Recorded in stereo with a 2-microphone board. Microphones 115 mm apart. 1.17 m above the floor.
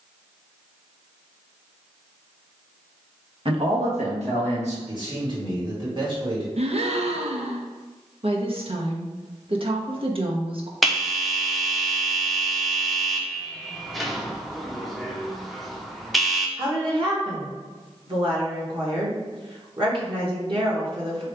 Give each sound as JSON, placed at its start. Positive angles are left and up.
{"t": 3.5, "sound": "a man speaking", "side_deg": -50, "distance_m": 1.2}
{"t": 4.9, "sound": "a man speaking", "side_deg": -40, "distance_m": 2.0}
{"t": 6.6, "sound": "a gasp", "side_deg": -65, "distance_m": 0.6}
{"t": 8.2, "sound": "a woman speaking", "side_deg": -50, "distance_m": 1.0}
{"t": 10.8, "sound": "a bell", "side_deg": 0, "distance_m": 0.6}
{"t": 16.6, "sound": "a woman speaking", "side_deg": -45, "distance_m": 1.3}